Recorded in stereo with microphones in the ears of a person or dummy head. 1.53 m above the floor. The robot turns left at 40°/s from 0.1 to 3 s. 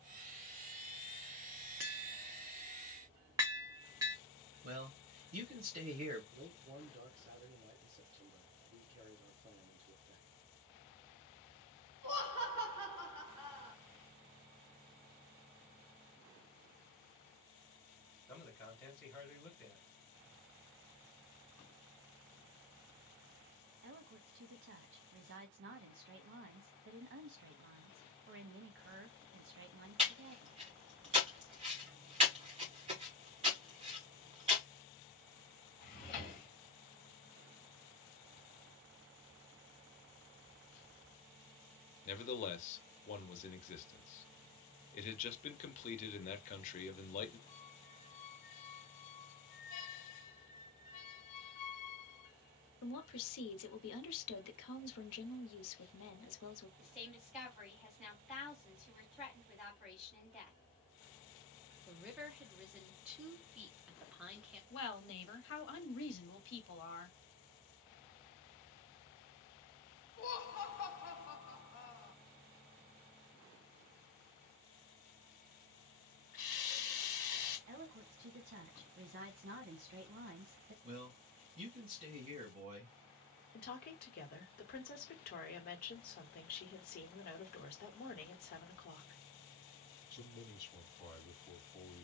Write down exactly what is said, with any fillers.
Well, you can stay here. Late one dark Saturday night in September, we carried our plan into effect. Some of the contents he hardly looked at. Eloquence to the touch resides not in straight lines, but in unstraight lines, or in many curved and straight lines together. Nevertheless, one was in existence. It had just been completed in that country of enlightened... From what precedes, it will be understood that cones were in general use with men as well as with... The same discovery has now thousands who were threatened with operation and death. The river had risen two feet at the Pine Camp. Well, neighbor, how unreasonable people are. Eloquence to the touch resides not in straight lines, but... Well, you can stay here, boy. In talking together, the Princess Victoria mentioned something she had seen when out of doors that morning at seven o'clock. Some minutes went by before Foley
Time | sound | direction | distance
1.8 | tapping | 60° right (ahead or behind) | 0.7 m
4.6 | a man speaking | 55° right (ahead or behind) | 1.0 m
6.3 | a man speaking | 40° right (ahead or behind) | 0.7 m
12.0 | laughter | 30° right (ahead or behind) | 1.3 m
18.3 | a man speaking | 5° left (ahead or behind) | 1.7 m
23.8 | a woman speaking | 65° right (ahead or behind) | 0.7 m
30.0 | breathing | 40° right (ahead or behind) | 0.7 m
35.8 | a drawer | 40° left (ahead or behind) | 1.4 m
42.0 | a man speaking | 40° left (ahead or behind) | 0.7 m
47.5 | a squeak | 40° left (ahead or behind) | 0.8 m
52.8 | a woman speaking | 75° left (ahead or behind) | 0.8 m
56.8 | a woman speaking | 5° right (ahead or behind) | 1.6 m
61.9 | a woman speaking | 10° right (ahead or behind) | 0.7 m
64.7 | a woman speaking | 65° left (ahead or behind) | 1.0 m
70.2 | laughter | 55° left (ahead or behind) | 0.8 m
76.3 | a running tap | 5° left (ahead or behind) | 1.8 m
77.7 | a woman speaking | 60° right (ahead or behind) | 1.0 m
80.8 | a man speaking | 45° right (ahead or behind) | 1.6 m
83.5 | a woman speaking | 45° left (ahead or behind) | 0.9 m
90.1 | a man speaking | centre (ahead or behind) | 1.7 m